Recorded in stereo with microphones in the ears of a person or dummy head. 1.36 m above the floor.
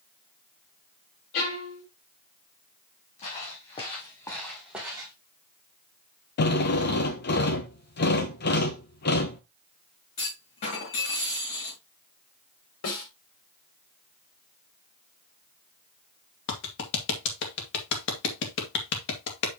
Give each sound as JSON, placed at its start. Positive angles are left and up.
{"t": 1.3, "sound": "a violin", "side_deg": 65, "distance_m": 3.5}
{"t": 3.2, "sound": "footsteps", "side_deg": 40, "distance_m": 3.0}
{"t": 6.4, "sound": "a drill", "side_deg": 55, "distance_m": 1.1}
{"t": 10.2, "sound": "a clunk", "side_deg": 45, "distance_m": 6.5}
{"t": 12.8, "sound": "a snare drum", "side_deg": 80, "distance_m": 4.5}
{"t": 16.5, "sound": "a clap", "side_deg": 70, "distance_m": 2.0}